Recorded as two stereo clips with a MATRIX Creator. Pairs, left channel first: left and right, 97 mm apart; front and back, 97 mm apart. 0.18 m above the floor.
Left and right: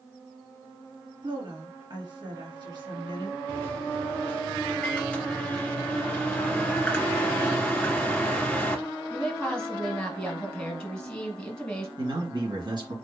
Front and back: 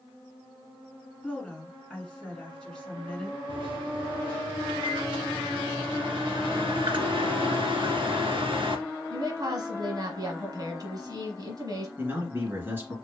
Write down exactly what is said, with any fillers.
Laura, I said after some minutes. You may possibly not be unprepared to receive the intimation. Cannot be reversed.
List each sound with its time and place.
1.2 s a woman speaking: 80° right, 2.0 m
3.5 s a microwave: 165° left, 1.8 m
9.1 s a woman speaking: 170° left, 1.6 m
12.0 s a man speaking: 115° right, 2.5 m